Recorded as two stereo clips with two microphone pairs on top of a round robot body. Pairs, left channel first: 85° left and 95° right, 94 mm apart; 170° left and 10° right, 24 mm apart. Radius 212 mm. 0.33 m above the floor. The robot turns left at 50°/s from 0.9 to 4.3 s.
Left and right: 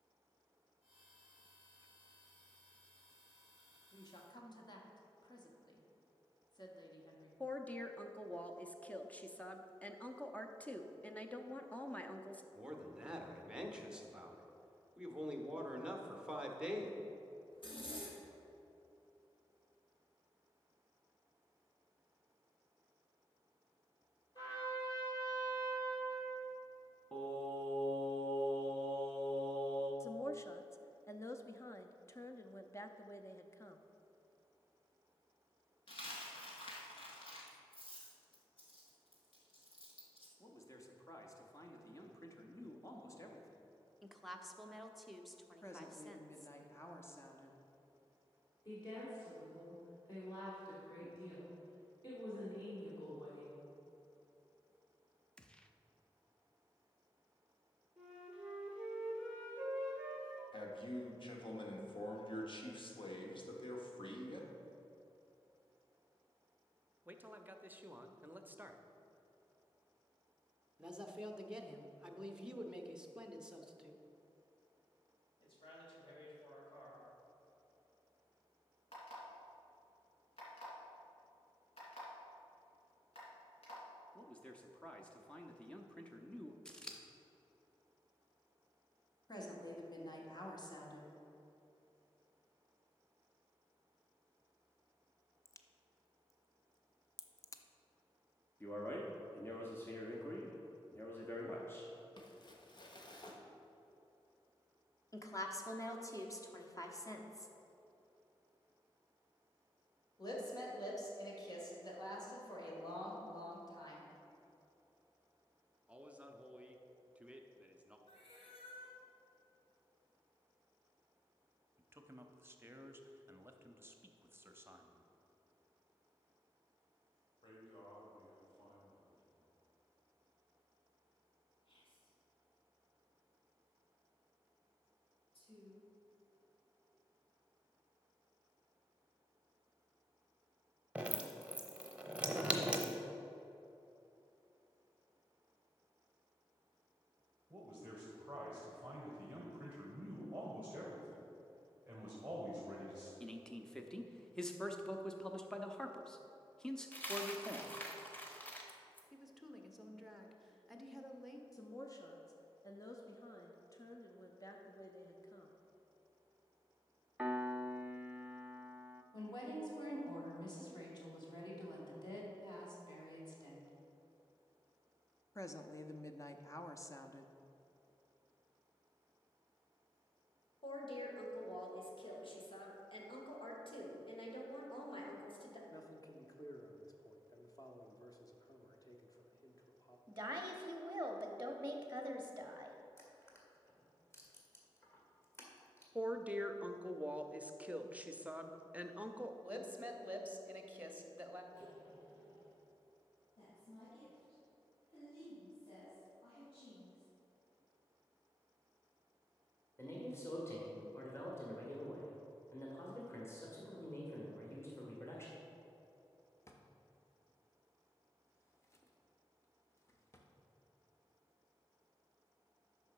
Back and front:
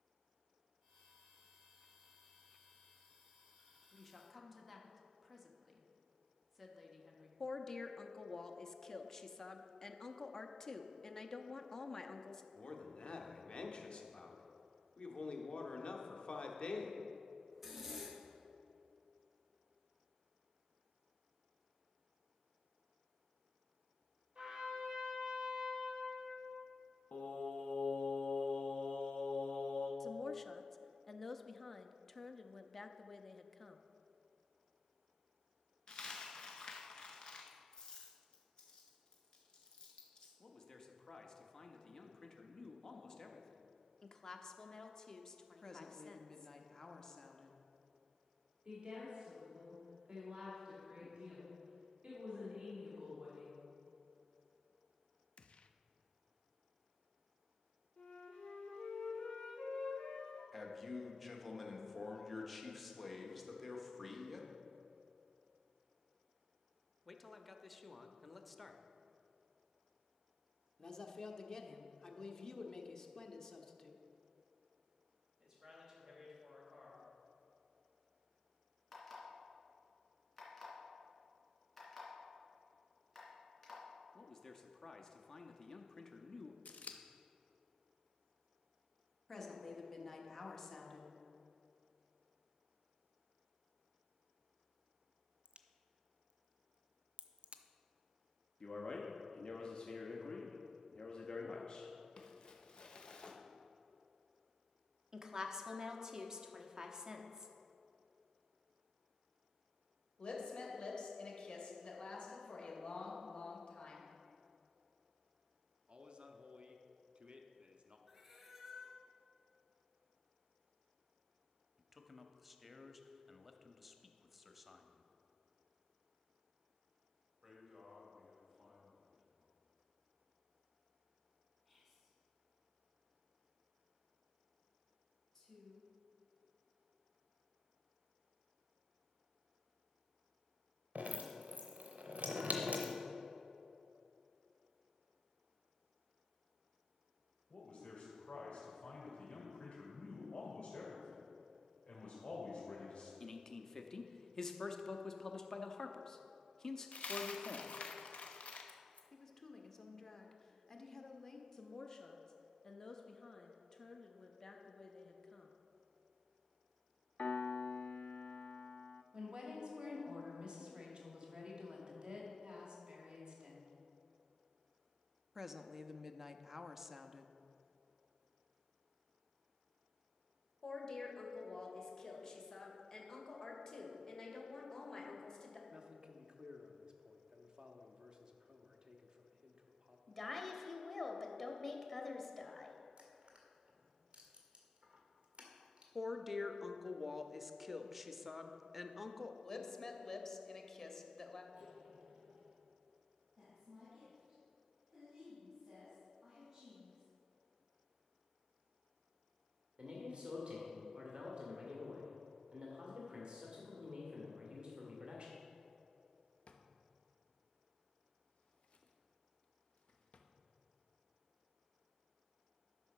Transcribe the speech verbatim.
We shall come to that presently, said Lady Henry. Poor dear Uncle Wal is killed, she sobbed, and Uncle Art too, and I don't want all my uncles. More than that, I'm anxious about it. We have only water enough for five days. Some more shots, and those behind turned and went back the way they had come. What was their surprise to find that the young printer knew almost everything. In collapsible metal tubes, twenty-five Presently, cents. The midnight hour sounded. They danced a little. They laughed a great deal. It was an amiable wedding. Have you, gentlemen, informed your chief slaves that they are free yet? Wait till I've got this shoe on, and let's start. And as I failed to get him, I believe you would make a splendid substitute. It's rather too heavy for our car. What was their surprise to find that the young printer knew? Presently, the midnight hour sounded. You are right. It narrows the sphere of inquiry. It narrows it very much. In collapsible metal tubes, twenty-five cents. Lips met lips in a kiss that lasted for a long, long time. All is unholy to it that is not. He took him up the stairs and left him to speak with Sir Simon. Pray God we have found. Yes. Two. What was their surprise to find that the young printer knew almost everything and was always ready to speak. In eighteen fifty, his first book was published by the Harpers, Hints for Reform. He was tooling his own drag, and he had a late... Some more shots, and those behind turned and went back the way they had come. When weddings were in order, Missus Rachel was ready to let the dead past bury its dead. Presently, the midnight hour sounded. Poor dear Uncle Wal is killed, she sobbed, and Uncle Art too, and I don't want all my uncles to die. Nothing can be clearer on this point than the following verses of Homer taken from a hymn to Apollo. Die if you will, but don't make others die. Poor dear Uncle Wal is killed, she sobbed, and Uncle... Lips met lips in a kiss that left... That's my gift. The name says I have genius. The negatives so obtained are developed in a regular way, and the positive prints subsequently made from them are used for reproduction.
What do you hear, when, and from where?
3.9 s a woman speaking: 100° left, 1.7 m; by 7.3 s 85° left, 1.7 m
7.4 s a woman speaking: 160° left, 1.0 m
12.6 s a man speaking: 170° right, 1.4 m
17.5 s a zipper: 75° left, 2 m
24.4 s a trumpet: 35° left, 3 m
27.1 s singing: 160° left, 1.2 m
30.0 s a woman speaking: 120° left, 0.8 m
35.9 s a dropped coin: 110° left, 0.7 m
40.4 s a man speaking: 130° left, 1.4 m
44.0 s a woman speaking: 170° right, 1.1 m
45.6 s a woman speaking: 135° left, 1.3 m
48.6 s a woman speaking: 40° left, 2.5 m
55.4 s a gunshot: 170° left, 0.8 m
58.0 s a flute: 175° right, 1.7 m
60.5 s a man speaking: 85° left, 1.8 m
67.0 s a man speaking: 120° right, 1.0 m
70.8 s a man speaking: 160° right, 1.2 m
75.4 s a man speaking: 60° left, 3.5 m
78.9 s an alarm clock: 85° left, 2.5 m
84.2 s a man speaking: 170° left, 1.0 m
86.7 s scissors: 165° left, 0.8 m
89.3 s a woman speaking: 105° left, 1.8 m
95.5 s a crack: 25° left, 0.5 m
98.6 s a man speaking: 150° left, 1.3 m
102.2 s crumpling: 125° left, 1.3 m
105.1 s a woman speaking: 45° left, 1.4 m
110.2 s a woman speaking: 130° left, 2.5 m
115.9 s a man speaking: 40° right, 1.2 m
118.1 s a cat meowing: 65° left, 0.9 m
121.8 s a man speaking: 105° right, 1.1 m
127.4 s a man speaking: 65° left, 3 m
131.7 s whispering: 85° left, 2 m
135.3 s a woman speaking: 95° left, 3 m
140.9 s dripping: 20° right, 0.8 m
147.5 s a man speaking: 170° right, 2 m
153.2 s a man speaking: straight behind, 1.0 m
156.9 s a dropped coin: 155° left, 1.0 m
159.1 s a woman speaking: 170° right, 1.4 m
161.5 s a woman speaking: 125° left, 1.1 m
167.2 s a piano: 170° right, 0.6 m
169.1 s a woman speaking: 40° left, 2.5 m
175.3 s a woman speaking: 65° left, 0.9 m
180.6 s a woman speaking: 105° left, 2.0 m
185.7 s a man speaking: 35° left, 1.3 m
190.1 s a woman speaking: 135° right, 1.2 m
193.0 s crushing: 20° left, 1.9 m
195.9 s a woman speaking: 100° right, 0.9 m
199.4 s a woman speaking: 145° right, 1.4 m
201.5 s cutlery clinking: 25° left, 3 m
203.4 s a woman speaking: 50° left, 3.5 m
209.8 s a man speaking: 20° left, 1.9 m
216.5 s a drawer: 145° left, 1.0 m